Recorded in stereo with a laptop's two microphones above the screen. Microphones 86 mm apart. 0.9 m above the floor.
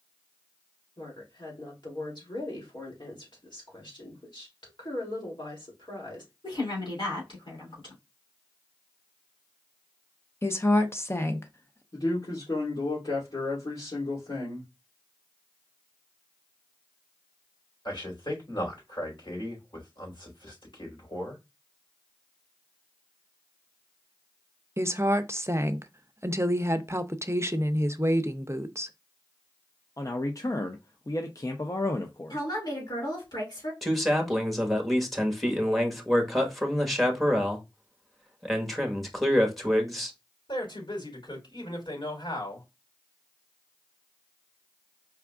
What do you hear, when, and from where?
1.0 s a woman speaking: 60° left (ahead or behind), 2.5 m
6.4 s a woman speaking: 75° left (ahead or behind), 3 m
10.4 s a woman speaking: 30° left (ahead or behind), 0.6 m
11.9 s a man speaking: 65° left (ahead or behind), 3 m
17.9 s a man speaking: 65° left (ahead or behind), 4 m
24.8 s a woman speaking: 30° right (ahead or behind), 0.5 m
30.0 s a man speaking: 40° left (ahead or behind), 0.5 m
32.3 s a woman speaking: 60° left (ahead or behind), 2.0 m
33.8 s a man speaking: centre (ahead or behind), 1.3 m
40.5 s a man speaking: 70° left (ahead or behind), 4 m